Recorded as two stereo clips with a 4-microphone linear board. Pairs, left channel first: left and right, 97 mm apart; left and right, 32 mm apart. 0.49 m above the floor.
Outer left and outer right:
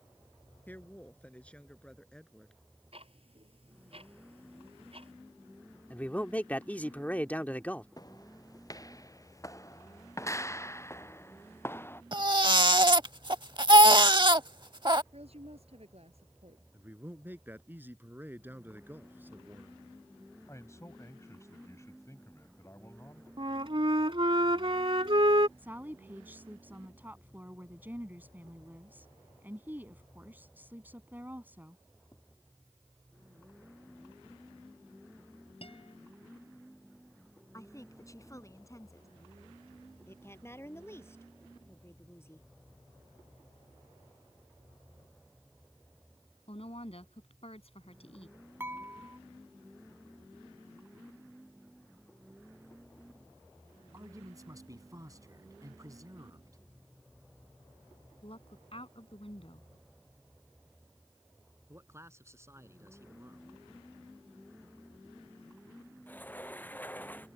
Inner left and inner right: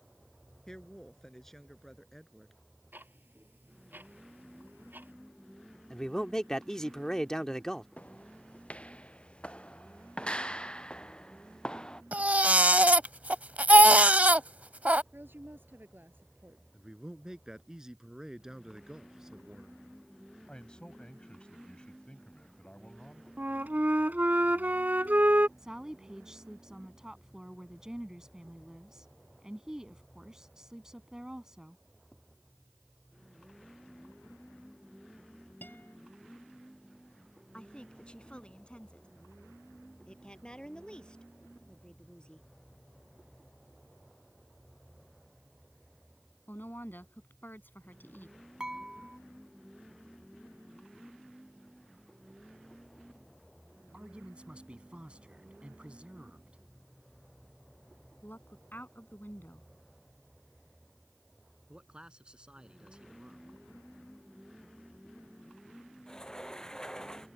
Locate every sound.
0.7 s a woman speaking: 20° left (ahead or behind); by 2.6 s 5° left (ahead or behind)
2.9 s ticking: 70° right (ahead or behind)
5.9 s a man speaking: 15° left (ahead or behind)
8.0 s footsteps: 40° left (ahead or behind); by 12.0 s 20° left (ahead or behind)
12.1 s a baby crying: 50° right (ahead or behind)
15.1 s a woman speaking: 80° right
16.7 s a man speaking: 20° right (ahead or behind)
20.5 s a man speaking: 30° left (ahead or behind)
23.4 s a flute: 60° right (ahead or behind)
25.6 s a woman speaking: 20° right (ahead or behind)
32.1 s tapping: 35° left (ahead or behind)
35.6 s a guitar: 65° left (ahead or behind)
37.5 s a woman speaking: 30° left (ahead or behind)
40.1 s a woman speaking: 25° left (ahead or behind)
46.5 s a woman speaking: 80° left
48.6 s dishes clattering: 25° right (ahead or behind)
53.9 s a man speaking: 35° right (ahead or behind)
58.2 s a woman speaking: 70° left (ahead or behind)
61.7 s a man speaking: 25° right (ahead or behind)
66.1 s a sliding door: 15° left (ahead or behind)